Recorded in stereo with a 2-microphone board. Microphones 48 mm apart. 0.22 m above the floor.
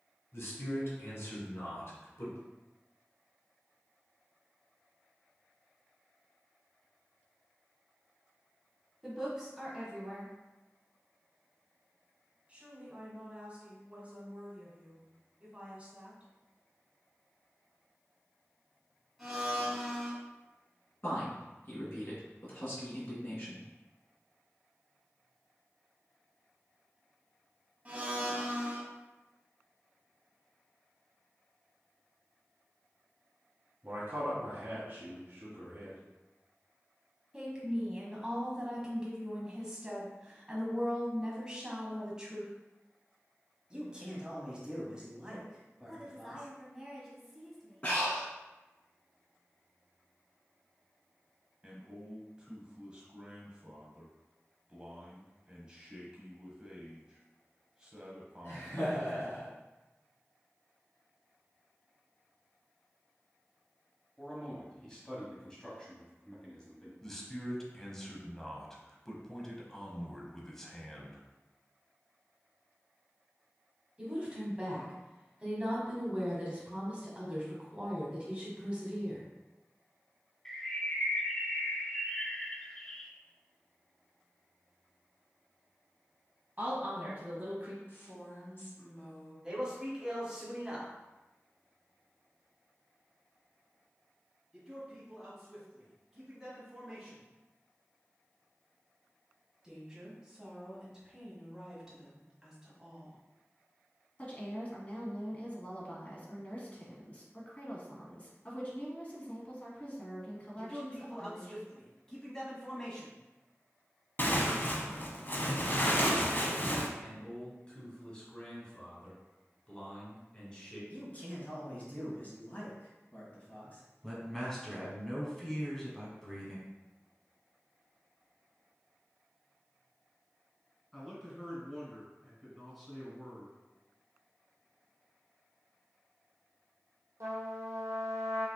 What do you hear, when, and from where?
0.3 s a man speaking: 60° left (ahead or behind), 2 m
9.0 s a woman speaking: 10° right (ahead or behind), 1.2 m
12.5 s a woman speaking: 25° right (ahead or behind), 1.7 m
19.2 s a blender: 5° right (ahead or behind), 1.8 m
21.0 s a woman speaking: 50° left (ahead or behind), 2 m
27.9 s a blender: 30° right (ahead or behind), 1.2 m
33.8 s a man speaking: 45° right (ahead or behind), 1.5 m
37.3 s a woman speaking: 15° right (ahead or behind), 1.1 m
43.7 s a man speaking: 15° right (ahead or behind), 1.4 m
45.9 s a woman speaking: 5° right (ahead or behind), 1.5 m
47.8 s breathing: 30° left (ahead or behind), 2.5 m
51.6 s a man speaking: 15° right (ahead or behind), 0.9 m
58.4 s laughter: 55° left (ahead or behind), 2.5 m
64.2 s a man speaking: 15° left (ahead or behind), 1.5 m
67.0 s a man speaking: 10° left (ahead or behind), 0.9 m
74.0 s a woman speaking: 25° right (ahead or behind), 1.8 m
80.5 s a bird: 10° left (ahead or behind), 0.6 m
86.6 s a woman speaking: 35° right (ahead or behind), 1.1 m
87.9 s a woman speaking: 45° left (ahead or behind), 2 m
89.4 s a man speaking: 15° right (ahead or behind), 1.6 m
94.5 s a man speaking: 15° right (ahead or behind), 1.7 m
99.6 s a woman speaking: 15° right (ahead or behind), 1.8 m
104.2 s a woman speaking: 30° left (ahead or behind), 1.4 m
110.6 s a man speaking: 10° left (ahead or behind), 1.1 m
114.2 s tearing paper: 45° left (ahead or behind), 0.8 m
117.0 s a man speaking: 20° left (ahead or behind), 2 m
120.9 s a man speaking: 30° left (ahead or behind), 1.7 m
124.0 s a man speaking: 5° left (ahead or behind), 1.7 m
130.9 s a man speaking: 5° left (ahead or behind), 2 m
137.2 s a trumpet: 85° right, 1.8 m